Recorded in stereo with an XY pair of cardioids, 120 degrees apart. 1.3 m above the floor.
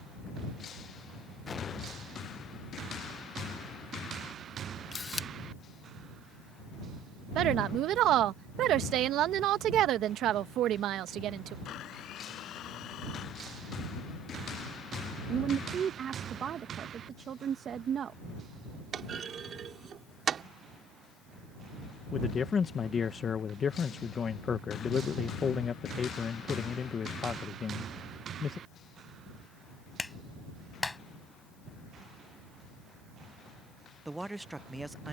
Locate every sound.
1.5 s an explosion: 35° left
4.9 s a camera shutter: 30° left
7.3 s a woman speaking: 65° right
11.7 s a blender: 65° left
15.3 s a woman speaking: 45° right
18.9 s a clunk: 45° right
22.1 s a man speaking: 35° left
30.0 s a clap: 15° left
34.0 s a man speaking: 10° right